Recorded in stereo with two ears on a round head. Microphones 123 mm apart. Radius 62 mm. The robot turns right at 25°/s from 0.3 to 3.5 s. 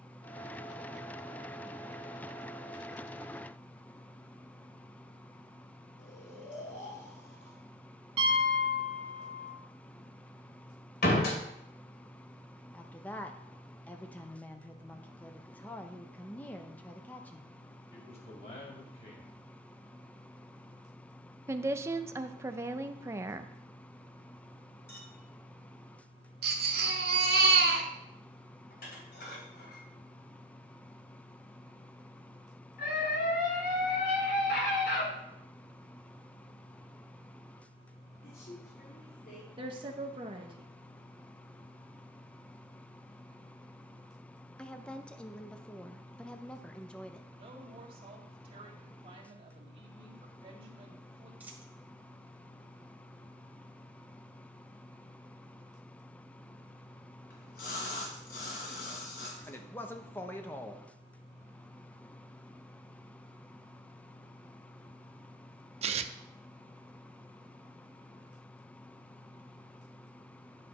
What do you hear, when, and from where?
6.0 s snoring: 55° left (ahead or behind), 5.5 m
8.2 s a piano: 45° right (ahead or behind), 2 m
11.0 s a door slam: 75° left (ahead or behind), 2.5 m
12.7 s a woman speaking: 10° left (ahead or behind), 0.9 m
17.9 s a man speaking: 45° left (ahead or behind), 5 m
21.5 s a woman speaking: 20° right (ahead or behind), 0.5 m
24.9 s a clink: 20° left (ahead or behind), 3 m
26.4 s a baby crying: 75° right (ahead or behind), 1.6 m
28.7 s dishes clattering: 80° left, 3.5 m
32.8 s a scream: 70° left (ahead or behind), 4 m
38.2 s a woman speaking: 65° left (ahead or behind), 2.5 m
39.6 s a woman speaking: 35° right (ahead or behind), 0.9 m
44.6 s a woman speaking: 10° left (ahead or behind), 0.5 m
47.3 s a woman speaking: 40° right (ahead or behind), 2 m
51.4 s a dropped coin: 10° right (ahead or behind), 1.6 m
57.3 s a splash: 75° left (ahead or behind), 4 m
59.5 s a man speaking: 15° left (ahead or behind), 0.9 m
65.8 s tearing paper: 45° right (ahead or behind), 0.6 m